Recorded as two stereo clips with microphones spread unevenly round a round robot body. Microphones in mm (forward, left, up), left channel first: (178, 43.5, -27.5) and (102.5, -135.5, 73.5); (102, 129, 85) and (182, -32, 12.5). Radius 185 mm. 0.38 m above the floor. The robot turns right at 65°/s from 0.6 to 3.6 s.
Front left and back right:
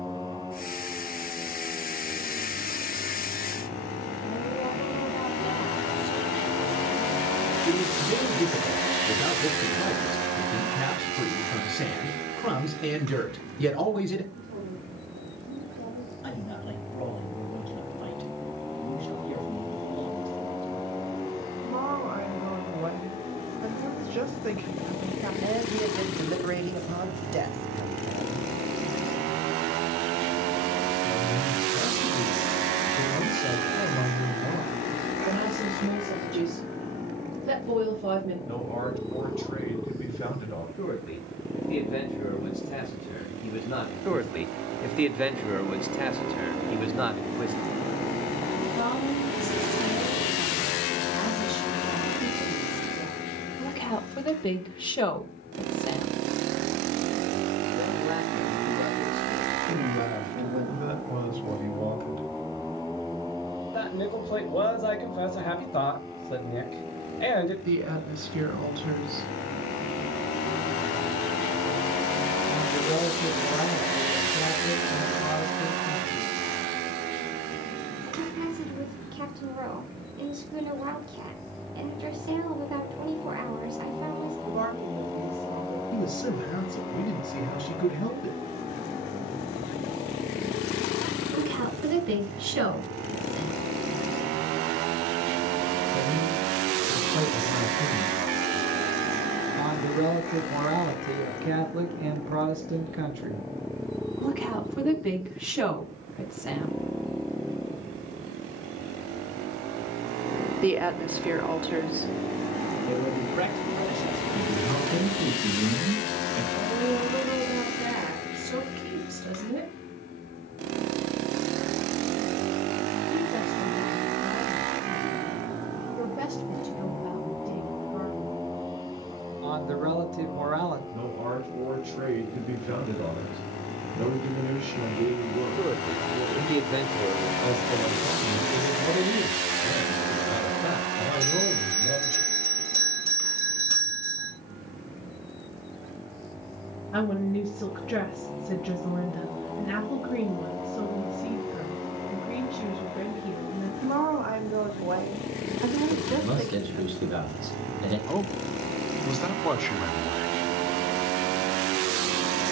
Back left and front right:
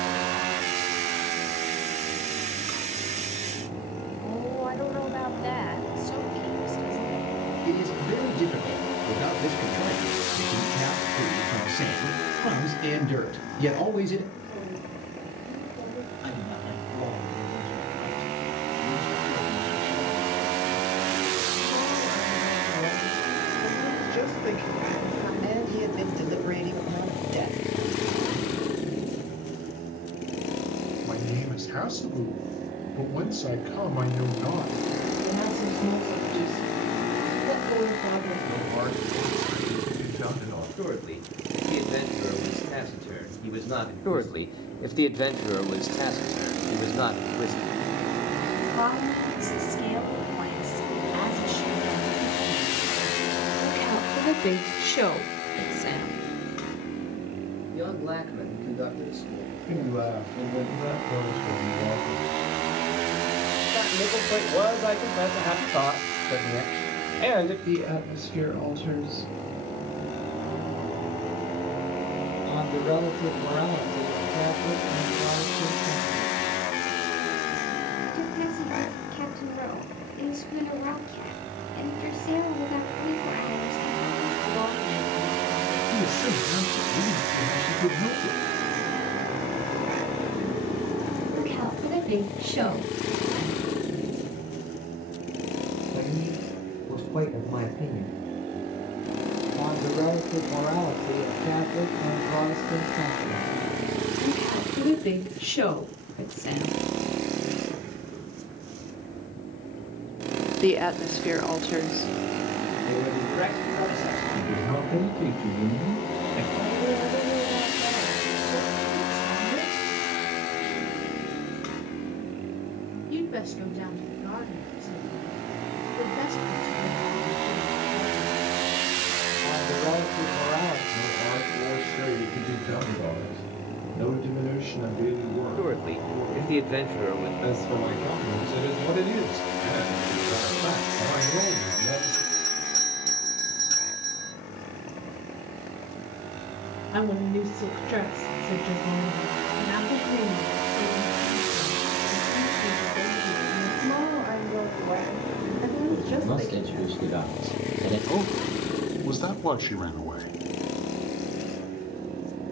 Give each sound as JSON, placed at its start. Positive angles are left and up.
{"t": 4.2, "sound": "a woman speaking", "azimuth_deg": 35, "distance_m": 2.0}
{"t": 7.7, "sound": "a man speaking", "azimuth_deg": 150, "distance_m": 3.0}
{"t": 14.3, "sound": "a woman speaking", "azimuth_deg": -130, "distance_m": 8.0}
{"t": 16.2, "sound": "a man speaking", "azimuth_deg": 135, "distance_m": 4.0}
{"t": 21.6, "sound": "a woman speaking", "azimuth_deg": 170, "distance_m": 1.4}
{"t": 25.4, "sound": "a man speaking", "azimuth_deg": -85, "distance_m": 1.9}
{"t": 31.0, "sound": "a man speaking", "azimuth_deg": 115, "distance_m": 4.0}
{"t": 35.2, "sound": "a woman speaking", "azimuth_deg": -130, "distance_m": 6.0}
{"t": 38.5, "sound": "a man speaking", "azimuth_deg": 120, "distance_m": 5.0}
{"t": 40.8, "sound": "a man speaking", "azimuth_deg": 90, "distance_m": 2.0}
{"t": 44.0, "sound": "a man speaking", "azimuth_deg": 25, "distance_m": 1.1}
{"t": 48.6, "sound": "a woman speaking", "azimuth_deg": 115, "distance_m": 4.0}
{"t": 53.6, "sound": "a woman speaking", "azimuth_deg": 80, "distance_m": 1.2}
{"t": 57.7, "sound": "a man speaking", "azimuth_deg": -140, "distance_m": 5.0}
{"t": 59.7, "sound": "a man speaking", "azimuth_deg": -140, "distance_m": 4.0}
{"t": 63.7, "sound": "a man speaking", "azimuth_deg": 35, "distance_m": 1.8}
{"t": 67.7, "sound": "a woman speaking", "azimuth_deg": -105, "distance_m": 5.5}
{"t": 72.5, "sound": "a man speaking", "azimuth_deg": 115, "distance_m": 3.0}
{"t": 78.1, "sound": "a woman speaking", "azimuth_deg": 135, "distance_m": 1.1}
{"t": 84.5, "sound": "a woman speaking", "azimuth_deg": -140, "distance_m": 6.0}
{"t": 85.9, "sound": "a man speaking", "azimuth_deg": 95, "distance_m": 2.5}
{"t": 91.3, "sound": "a woman speaking", "azimuth_deg": -115, "distance_m": 5.5}
{"t": 95.9, "sound": "a man speaking", "azimuth_deg": -160, "distance_m": 1.4}
{"t": 99.6, "sound": "a man speaking", "azimuth_deg": -150, "distance_m": 0.9}
{"t": 104.2, "sound": "a woman speaking", "azimuth_deg": 150, "distance_m": 2.0}
{"t": 110.6, "sound": "a woman speaking", "azimuth_deg": 5, "distance_m": 1.2}
{"t": 112.9, "sound": "a man speaking", "azimuth_deg": -155, "distance_m": 5.5}
{"t": 114.3, "sound": "a man speaking", "azimuth_deg": -155, "distance_m": 5.5}
{"t": 116.5, "sound": "a woman speaking", "azimuth_deg": -135, "distance_m": 4.5}
{"t": 123.1, "sound": "a woman speaking", "azimuth_deg": 150, "distance_m": 1.9}
{"t": 129.4, "sound": "a man speaking", "azimuth_deg": -145, "distance_m": 1.1}
{"t": 130.9, "sound": "a man speaking", "azimuth_deg": -125, "distance_m": 5.5}
{"t": 135.6, "sound": "a man speaking", "azimuth_deg": -20, "distance_m": 1.1}
{"t": 137.4, "sound": "a man speaking", "azimuth_deg": -155, "distance_m": 5.0}
{"t": 141.2, "sound": "a bell", "azimuth_deg": -150, "distance_m": 4.0}
{"t": 146.9, "sound": "a woman speaking", "azimuth_deg": 140, "distance_m": 4.0}
{"t": 153.8, "sound": "a woman speaking", "azimuth_deg": -85, "distance_m": 1.4}
{"t": 155.9, "sound": "a man speaking", "azimuth_deg": -105, "distance_m": 7.5}
{"t": 158.1, "sound": "a man speaking", "azimuth_deg": 30, "distance_m": 1.2}